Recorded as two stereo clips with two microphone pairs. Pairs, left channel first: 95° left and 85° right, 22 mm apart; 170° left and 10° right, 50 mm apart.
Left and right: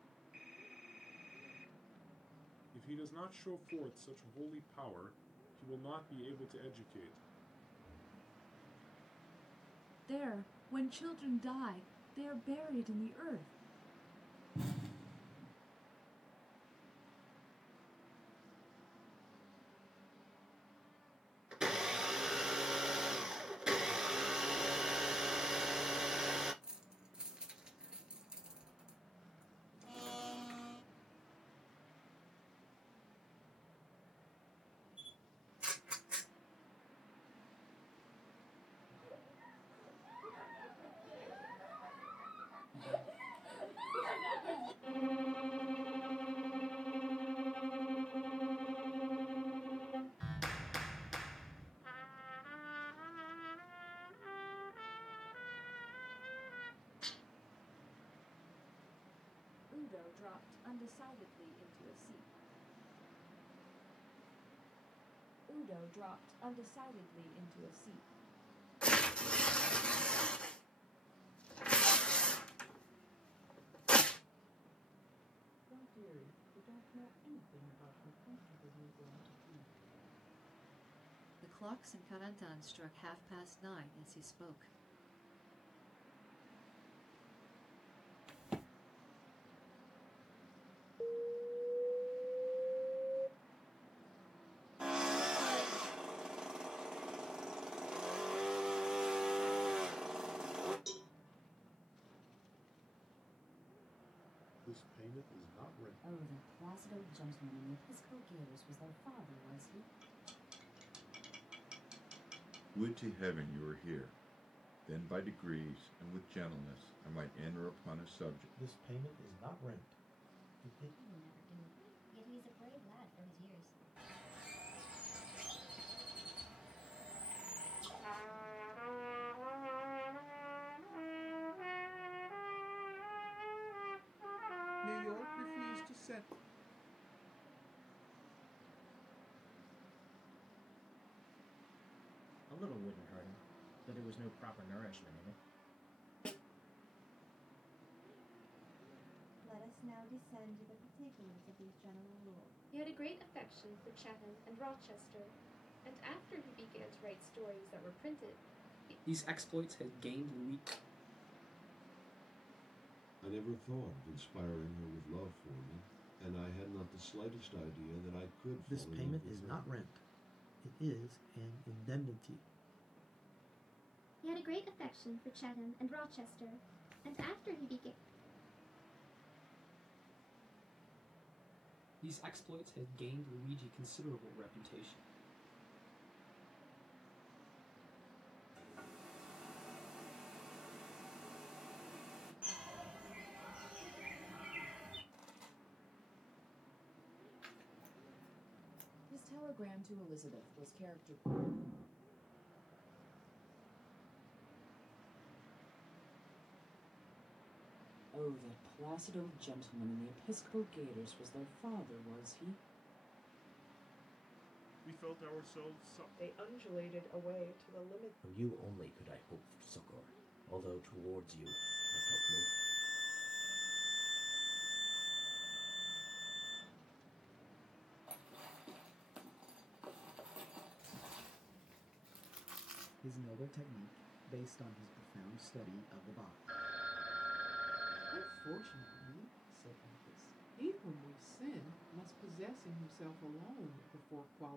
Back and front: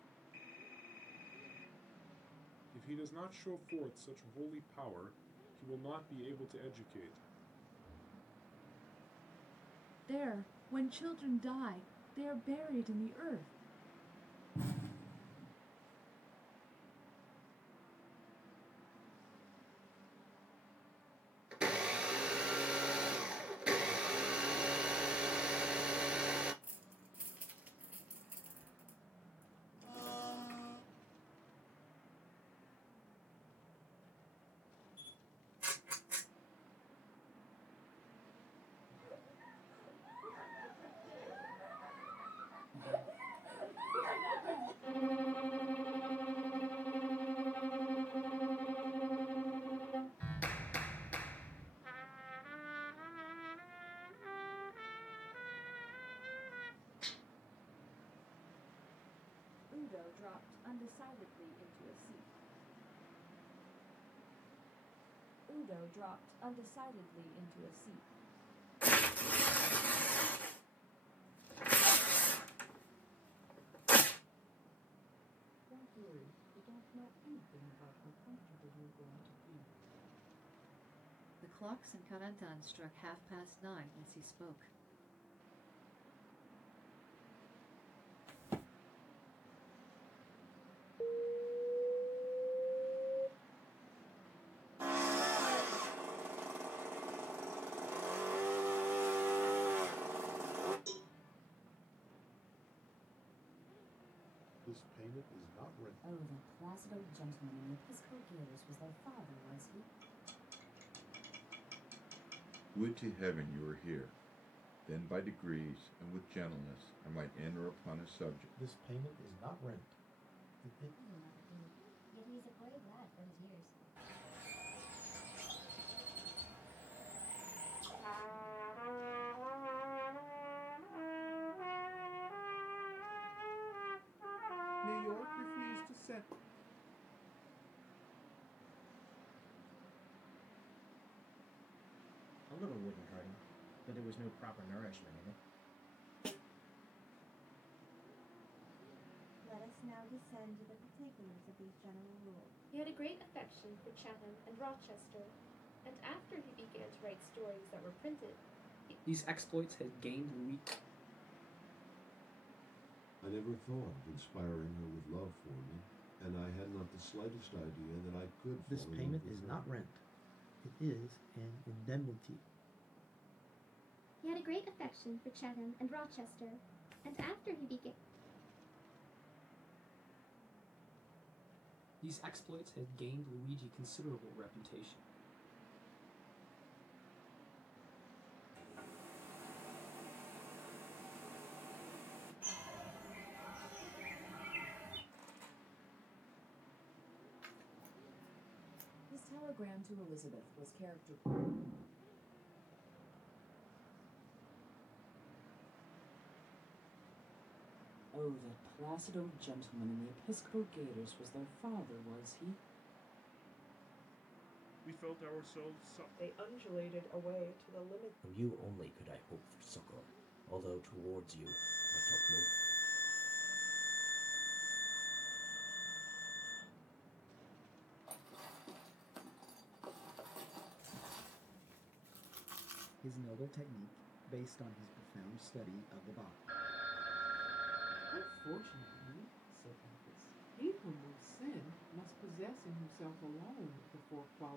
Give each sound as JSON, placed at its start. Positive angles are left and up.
{"t": 0.3, "sound": "a phone ringing", "azimuth_deg": -40, "distance_m": 4.0}
{"t": 2.7, "sound": "a man speaking", "azimuth_deg": 80, "distance_m": 1.3}
{"t": 7.8, "sound": "a splash", "azimuth_deg": 175, "distance_m": 1.7}
{"t": 10.1, "sound": "a woman speaking", "azimuth_deg": -30, "distance_m": 1.1}
{"t": 14.6, "sound": "an explosion", "azimuth_deg": -165, "distance_m": 2.0}
{"t": 21.5, "sound": "a blender", "azimuth_deg": -65, "distance_m": 1.8}
{"t": 26.6, "sound": "keys jangling", "azimuth_deg": -60, "distance_m": 1.3}
{"t": 29.9, "sound": "a blender", "azimuth_deg": 170, "distance_m": 0.7}
{"t": 35.0, "sound": "a camera shutter", "azimuth_deg": -65, "distance_m": 3.5}
{"t": 38.9, "sound": "a giggle", "azimuth_deg": -80, "distance_m": 2.0}
{"t": 42.7, "sound": "a giggle", "azimuth_deg": 20, "distance_m": 0.8}
{"t": 44.8, "sound": "a violin", "azimuth_deg": 115, "distance_m": 1.0}
{"t": 50.2, "sound": "a clap", "azimuth_deg": -175, "distance_m": 1.2}
{"t": 51.8, "sound": "a trumpet", "azimuth_deg": 65, "distance_m": 0.6}
{"t": 57.0, "sound": "dishes clattering", "azimuth_deg": 110, "distance_m": 0.9}
{"t": 59.7, "sound": "a woman speaking", "azimuth_deg": 0, "distance_m": 1.3}
{"t": 65.5, "sound": "a woman speaking", "azimuth_deg": -50, "distance_m": 2.5}
{"t": 68.8, "sound": "tearing paper", "azimuth_deg": 120, "distance_m": 1.3}
{"t": 75.7, "sound": "a woman speaking", "azimuth_deg": -65, "distance_m": 3.5}
{"t": 81.4, "sound": "a woman speaking", "azimuth_deg": -10, "distance_m": 1.4}
{"t": 88.3, "sound": "a crack", "azimuth_deg": -35, "distance_m": 4.0}
{"t": 91.0, "sound": "an alarm", "azimuth_deg": 170, "distance_m": 3.0}
{"t": 94.8, "sound": "a drill", "azimuth_deg": -45, "distance_m": 3.5}
{"t": 100.9, "sound": "a cowbell", "azimuth_deg": -5, "distance_m": 1.7}
{"t": 104.6, "sound": "a man speaking", "azimuth_deg": 115, "distance_m": 2.0}
{"t": 106.0, "sound": "a woman speaking", "azimuth_deg": -60, "distance_m": 4.5}
{"t": 110.0, "sound": "cutlery clinking", "azimuth_deg": -45, "distance_m": 3.0}
{"t": 112.8, "sound": "a man speaking", "azimuth_deg": -55, "distance_m": 1.6}
{"t": 118.6, "sound": "a man speaking", "azimuth_deg": -80, "distance_m": 2.5}
{"t": 121.0, "sound": "a woman speaking", "azimuth_deg": 170, "distance_m": 3.0}
{"t": 124.0, "sound": "a bird", "azimuth_deg": -65, "distance_m": 4.0}
{"t": 128.0, "sound": "a trumpet", "azimuth_deg": 170, "distance_m": 1.9}
{"t": 134.8, "sound": "a woman speaking", "azimuth_deg": 175, "distance_m": 1.5}
{"t": 136.3, "sound": "a pop", "azimuth_deg": -80, "distance_m": 2.0}
{"t": 142.5, "sound": "a man speaking", "azimuth_deg": 120, "distance_m": 1.2}
{"t": 146.2, "sound": "a snare drum", "azimuth_deg": 100, "distance_m": 0.7}
{"t": 149.4, "sound": "a woman speaking", "azimuth_deg": -45, "distance_m": 3.0}
{"t": 152.7, "sound": "a woman speaking", "azimuth_deg": 125, "distance_m": 2.5}
{"t": 159.1, "sound": "a man speaking", "azimuth_deg": -145, "distance_m": 1.6}
{"t": 160.7, "sound": "a camera shutter", "azimuth_deg": -115, "distance_m": 2.0}
{"t": 163.2, "sound": "a man speaking", "azimuth_deg": 180, "distance_m": 3.0}
{"t": 168.7, "sound": "a man speaking", "azimuth_deg": -170, "distance_m": 1.1}
{"t": 174.2, "sound": "a woman speaking", "azimuth_deg": 110, "distance_m": 1.8}
{"t": 176.9, "sound": "a crack", "azimuth_deg": -90, "distance_m": 2.0}
{"t": 182.0, "sound": "a man speaking", "azimuth_deg": -75, "distance_m": 3.0}
{"t": 188.6, "sound": "a hair dryer", "azimuth_deg": -40, "distance_m": 3.0}
{"t": 192.4, "sound": "a bird", "azimuth_deg": -70, "distance_m": 2.5}
{"t": 195.1, "sound": "a pop", "azimuth_deg": -45, "distance_m": 4.0}
{"t": 197.4, "sound": "scissors", "azimuth_deg": -60, "distance_m": 2.5}
{"t": 199.1, "sound": "a woman speaking", "azimuth_deg": -35, "distance_m": 4.0}
{"t": 201.2, "sound": "an explosion", "azimuth_deg": -45, "distance_m": 2.0}
{"t": 208.1, "sound": "a woman speaking", "azimuth_deg": -60, "distance_m": 3.0}
{"t": 214.8, "sound": "a man speaking", "azimuth_deg": 90, "distance_m": 1.1}
{"t": 216.2, "sound": "a woman speaking", "azimuth_deg": 125, "distance_m": 2.5}
{"t": 218.2, "sound": "a man speaking", "azimuth_deg": 95, "distance_m": 1.6}
{"t": 221.5, "sound": "a violin", "azimuth_deg": -170, "distance_m": 1.5}
{"t": 228.1, "sound": "dishes clattering", "azimuth_deg": -90, "distance_m": 2.5}
{"t": 230.8, "sound": "chewing", "azimuth_deg": -55, "distance_m": 2.0}
{"t": 233.0, "sound": "a man speaking", "azimuth_deg": -75, "distance_m": 1.1}
{"t": 236.5, "sound": "a phone ringing", "azimuth_deg": -65, "distance_m": 4.5}
{"t": 238.1, "sound": "a woman speaking", "azimuth_deg": -175, "distance_m": 2.0}